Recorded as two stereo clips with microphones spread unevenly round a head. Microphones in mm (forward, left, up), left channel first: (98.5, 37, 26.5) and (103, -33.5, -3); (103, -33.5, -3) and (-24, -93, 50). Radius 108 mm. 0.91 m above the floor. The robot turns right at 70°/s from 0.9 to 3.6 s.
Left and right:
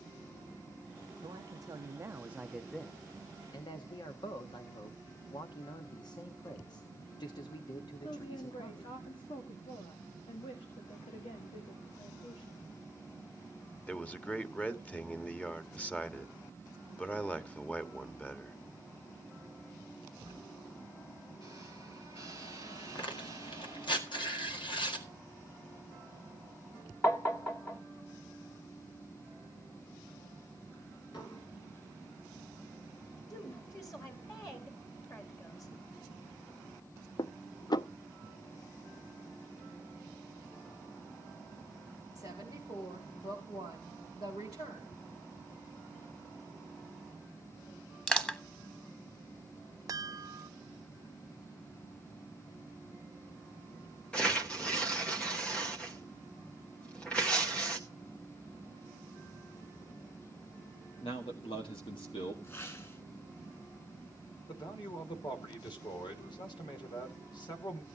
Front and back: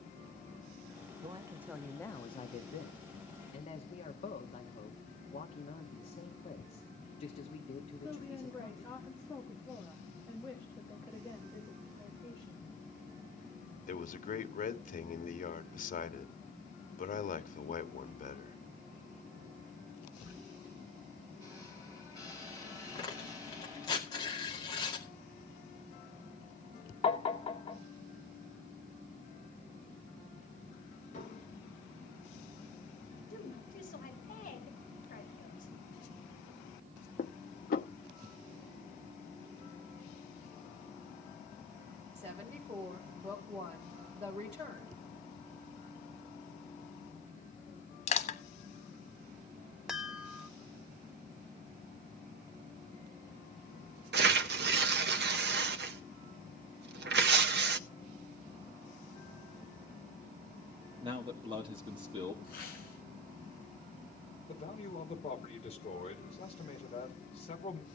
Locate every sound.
1.2 s a man speaking: 100° right, 1.2 m; by 8.9 s 70° left, 1.2 m
8.0 s a woman speaking: 105° left, 1.6 m
13.9 s a man speaking: 20° left, 1.5 m
20.2 s a squeak: 130° left, 3.5 m
22.9 s tearing paper: 85° left, 1.9 m
27.0 s tapping: 30° left, 1.5 m
31.1 s dishes clattering: 80° left, 5 m
33.3 s a woman speaking: 60° left, 3.5 m
37.2 s dishes clattering: 70° left, 0.5 m
42.1 s a woman speaking: 140° left, 3.5 m
48.1 s crushing: 10° left, 1.8 m
49.9 s a chime: 60° right, 0.6 m
54.1 s tearing paper: 175° right, 0.6 m
61.0 s a man speaking: 135° left, 1.6 m
62.4 s a whoosh: 45° left, 9 m
64.5 s a man speaking: 80° left, 2.5 m